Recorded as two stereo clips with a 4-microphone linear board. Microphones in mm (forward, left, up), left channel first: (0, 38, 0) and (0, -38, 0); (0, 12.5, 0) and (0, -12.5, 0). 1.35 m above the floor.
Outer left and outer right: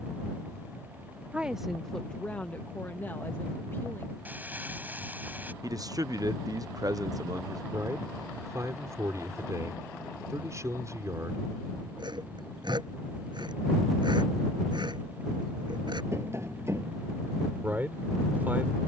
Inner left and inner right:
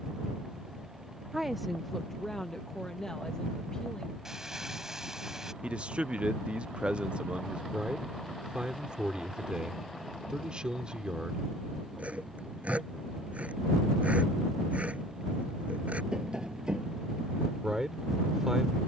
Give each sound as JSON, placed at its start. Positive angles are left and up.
{"t": 1.3, "sound": "a woman speaking", "side_deg": -15}
{"t": 4.2, "sound": "crumpling", "side_deg": -20}
{"t": 5.6, "sound": "a man speaking", "side_deg": -50}
{"t": 7.7, "sound": "a man speaking", "side_deg": -40}
{"t": 12.0, "sound": "sawing", "side_deg": -70}
{"t": 16.1, "sound": "tapping", "side_deg": -30}
{"t": 17.6, "sound": "a man speaking", "side_deg": -20}